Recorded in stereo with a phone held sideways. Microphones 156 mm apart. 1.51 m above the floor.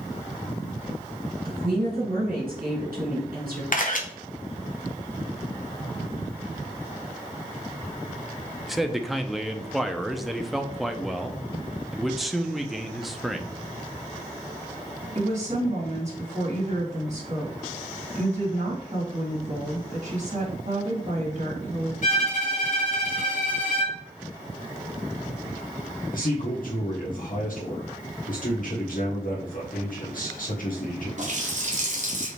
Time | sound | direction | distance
1.4 | a woman speaking | 85° right | 2.5 m
3.7 | a camera shutter | 65° left (ahead or behind) | 1.0 m
8.7 | a man speaking | centre (ahead or behind) | 0.6 m
15.2 | a woman speaking | 50° right (ahead or behind) | 2.5 m
22.0 | a violin | 55° left (ahead or behind) | 1.7 m
26.1 | a man speaking | 70° left (ahead or behind) | 1.2 m
31.2 | a running tap | 55° right (ahead or behind) | 1.3 m